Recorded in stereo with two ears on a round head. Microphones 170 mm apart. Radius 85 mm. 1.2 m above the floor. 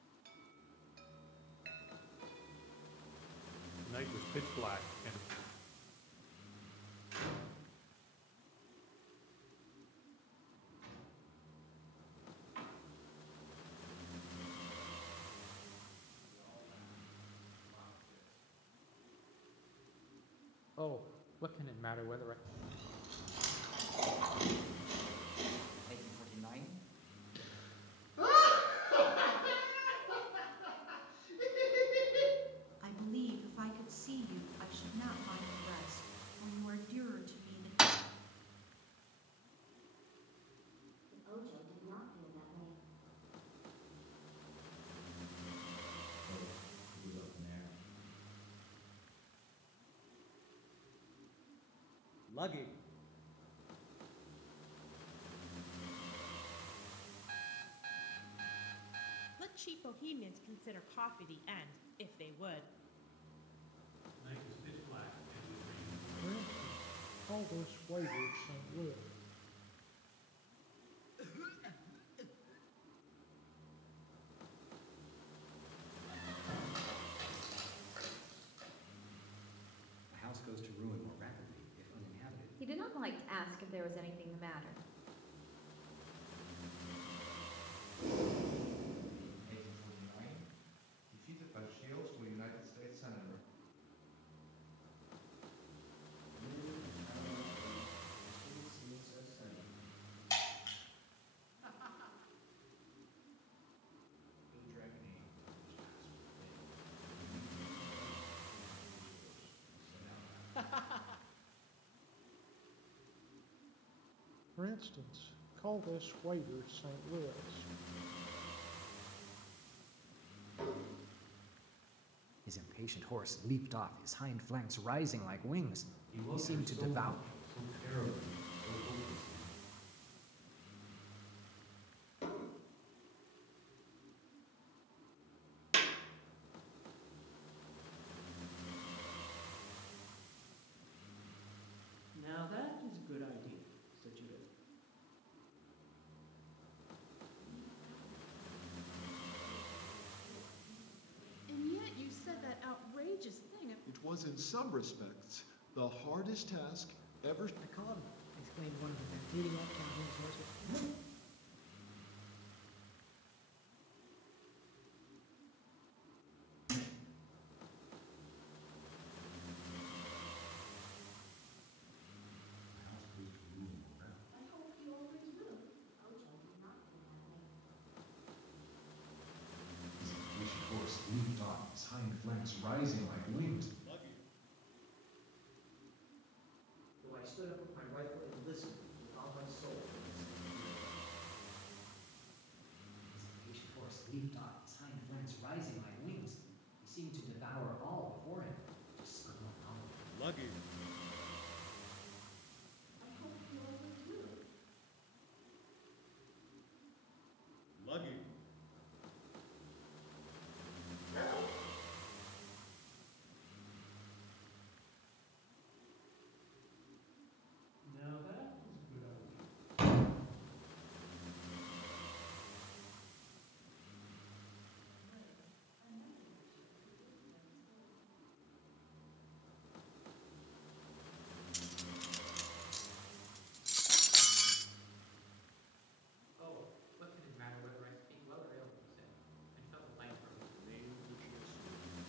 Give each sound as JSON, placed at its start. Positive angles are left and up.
{"t": 0.2, "sound": "a chime", "side_deg": -50, "distance_m": 1.5}
{"t": 2.2, "sound": "a piano", "side_deg": -65, "distance_m": 5.0}
{"t": 3.9, "sound": "a man speaking", "side_deg": 10, "distance_m": 0.8}
{"t": 5.3, "sound": "a door slam", "side_deg": -75, "distance_m": 1.8}
{"t": 10.5, "sound": "a drawer", "side_deg": -70, "distance_m": 6.0}
{"t": 16.2, "sound": "a man speaking", "side_deg": -75, "distance_m": 5.5}
{"t": 20.8, "sound": "a man speaking", "side_deg": 20, "distance_m": 0.5}
{"t": 22.4, "sound": "chewing", "side_deg": -35, "distance_m": 3.0}
{"t": 25.9, "sound": "a man speaking", "side_deg": -5, "distance_m": 2.0}
{"t": 27.4, "sound": "laughter", "side_deg": 90, "distance_m": 2.5}
{"t": 32.8, "sound": "a woman speaking", "side_deg": -75, "distance_m": 1.7}
{"t": 37.8, "sound": "a thud", "side_deg": -5, "distance_m": 0.7}
{"t": 41.1, "sound": "a woman speaking", "side_deg": -45, "distance_m": 3.0}
{"t": 46.3, "sound": "a man speaking", "side_deg": -40, "distance_m": 5.0}
{"t": 52.3, "sound": "a man speaking", "side_deg": 15, "distance_m": 0.9}
{"t": 57.3, "sound": "an alarm clock", "side_deg": -45, "distance_m": 0.9}
{"t": 59.4, "sound": "a woman speaking", "side_deg": 40, "distance_m": 0.6}
{"t": 64.2, "sound": "a man speaking", "side_deg": -70, "distance_m": 6.5}
{"t": 66.2, "sound": "a man speaking", "side_deg": 20, "distance_m": 0.9}
{"t": 68.0, "sound": "a cat meowing", "side_deg": -45, "distance_m": 8.0}
{"t": 71.2, "sound": "a cough", "side_deg": 60, "distance_m": 1.1}
{"t": 76.1, "sound": "a squeak", "side_deg": -20, "distance_m": 4.0}
{"t": 80.1, "sound": "a man speaking", "side_deg": -50, "distance_m": 2.5}
{"t": 82.6, "sound": "a woman speaking", "side_deg": -10, "distance_m": 2.0}
{"t": 88.0, "sound": "breathing", "side_deg": -45, "distance_m": 8.5}
{"t": 89.4, "sound": "a man speaking", "side_deg": -45, "distance_m": 7.0}
{"t": 96.3, "sound": "a man speaking", "side_deg": -50, "distance_m": 6.0}
{"t": 100.3, "sound": "breaking glass", "side_deg": 15, "distance_m": 4.0}
{"t": 101.6, "sound": "laughter", "side_deg": -80, "distance_m": 2.5}
{"t": 104.5, "sound": "a man speaking", "side_deg": -60, "distance_m": 4.5}
{"t": 110.5, "sound": "laughter", "side_deg": 35, "distance_m": 1.1}
{"t": 114.6, "sound": "a man speaking", "side_deg": -25, "distance_m": 0.7}
{"t": 120.6, "sound": "dishes clattering", "side_deg": -5, "distance_m": 4.5}
{"t": 122.5, "sound": "a man speaking", "side_deg": -15, "distance_m": 0.7}
{"t": 126.1, "sound": "a man speaking", "side_deg": -5, "distance_m": 4.5}
{"t": 132.2, "sound": "dishes clattering", "side_deg": 35, "distance_m": 1.6}
{"t": 135.7, "sound": "a clap", "side_deg": -35, "distance_m": 1.2}
{"t": 142.1, "sound": "a woman speaking", "side_deg": -65, "distance_m": 1.6}
{"t": 147.4, "sound": "a woman speaking", "side_deg": 45, "distance_m": 2.5}
{"t": 151.5, "sound": "a woman speaking", "side_deg": 60, "distance_m": 1.1}
{"t": 153.9, "sound": "a man speaking", "side_deg": 85, "distance_m": 1.0}
{"t": 157.6, "sound": "a man speaking", "side_deg": 55, "distance_m": 0.9}
{"t": 160.5, "sound": "a zipper", "side_deg": -60, "distance_m": 1.6}
{"t": 166.7, "sound": "a thud", "side_deg": -15, "distance_m": 3.0}
{"t": 172.7, "sound": "a man speaking", "side_deg": -85, "distance_m": 6.0}
{"t": 174.3, "sound": "a woman speaking", "side_deg": -50, "distance_m": 8.0}
{"t": 175.8, "sound": "a woman speaking", "side_deg": -80, "distance_m": 6.0}
{"t": 180.0, "sound": "a man speaking", "side_deg": -20, "distance_m": 2.5}
{"t": 183.8, "sound": "a man speaking", "side_deg": 40, "distance_m": 1.7}
{"t": 187.0, "sound": "a man speaking", "side_deg": -55, "distance_m": 5.0}
{"t": 193.1, "sound": "a man speaking", "side_deg": 35, "distance_m": 3.0}
{"t": 200.1, "sound": "a man speaking", "side_deg": 55, "distance_m": 0.6}
{"t": 203.0, "sound": "a woman speaking", "side_deg": -75, "distance_m": 3.5}
{"t": 207.8, "sound": "a man speaking", "side_deg": 75, "distance_m": 2.0}
{"t": 211.1, "sound": "a dog barking", "side_deg": 75, "distance_m": 2.5}
{"t": 217.8, "sound": "a woman speaking", "side_deg": -50, "distance_m": 8.5}
{"t": 219.8, "sound": "a door slam", "side_deg": -35, "distance_m": 4.5}
{"t": 224.8, "sound": "a woman speaking", "side_deg": -75, "distance_m": 6.0}
{"t": 231.5, "sound": "cutlery clinking", "side_deg": 0, "distance_m": 0.6}
{"t": 236.4, "sound": "a man speaking", "side_deg": -80, "distance_m": 3.5}
{"t": 240.5, "sound": "a man speaking", "side_deg": -70, "distance_m": 1.6}